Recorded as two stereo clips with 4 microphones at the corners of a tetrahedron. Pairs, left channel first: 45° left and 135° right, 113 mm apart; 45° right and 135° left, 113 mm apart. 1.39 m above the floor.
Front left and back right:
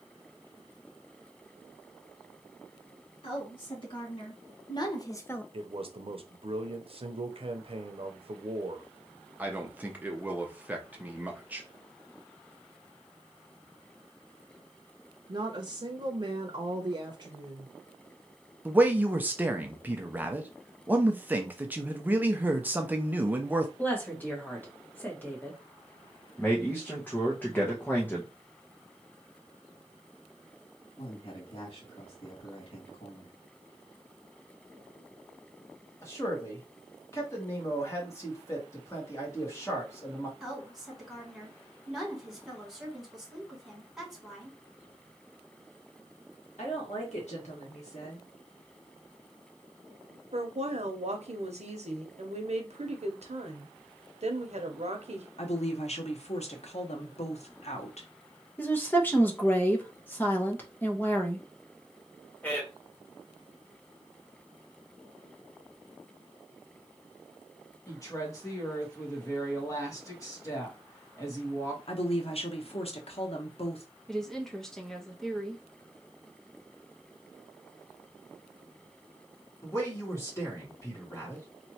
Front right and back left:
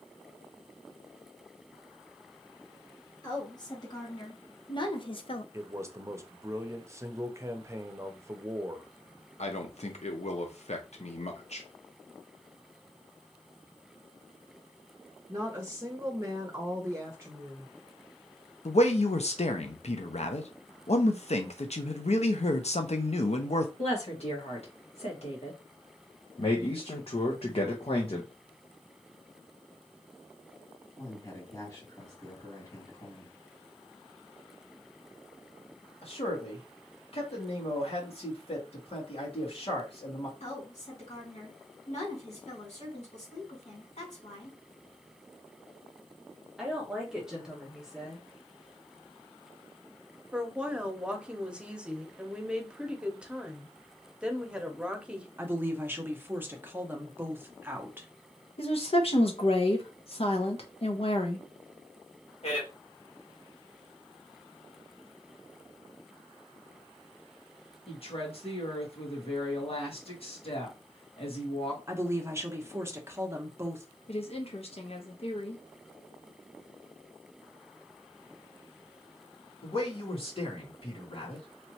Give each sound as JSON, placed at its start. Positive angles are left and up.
{"t": 3.2, "sound": "a woman speaking", "azimuth_deg": 5, "distance_m": 2.0}
{"t": 5.5, "sound": "a man speaking", "azimuth_deg": -160, "distance_m": 0.7}
{"t": 9.4, "sound": "a man speaking", "azimuth_deg": -60, "distance_m": 0.9}
{"t": 15.3, "sound": "a woman speaking", "azimuth_deg": -170, "distance_m": 0.7}
{"t": 18.6, "sound": "a man speaking", "azimuth_deg": -60, "distance_m": 0.6}
{"t": 23.8, "sound": "a woman speaking", "azimuth_deg": -25, "distance_m": 1.7}
{"t": 26.4, "sound": "a man speaking", "azimuth_deg": -25, "distance_m": 0.8}
{"t": 31.0, "sound": "a man speaking", "azimuth_deg": 15, "distance_m": 2.5}
{"t": 36.0, "sound": "a man speaking", "azimuth_deg": -20, "distance_m": 1.8}
{"t": 40.4, "sound": "a woman speaking", "azimuth_deg": -45, "distance_m": 2.5}
{"t": 46.6, "sound": "a woman speaking", "azimuth_deg": 50, "distance_m": 1.4}
{"t": 50.3, "sound": "a woman speaking", "azimuth_deg": -145, "distance_m": 0.8}
{"t": 55.4, "sound": "a woman speaking", "azimuth_deg": 65, "distance_m": 0.8}
{"t": 58.6, "sound": "a woman speaking", "azimuth_deg": -25, "distance_m": 1.0}
{"t": 62.4, "sound": "a man speaking", "azimuth_deg": -25, "distance_m": 1.3}
{"t": 67.9, "sound": "a woman speaking", "azimuth_deg": -15, "distance_m": 1.9}
{"t": 71.9, "sound": "a woman speaking", "azimuth_deg": 70, "distance_m": 0.9}
{"t": 74.1, "sound": "a woman speaking", "azimuth_deg": -40, "distance_m": 0.9}
{"t": 79.6, "sound": "a man speaking", "azimuth_deg": -15, "distance_m": 1.9}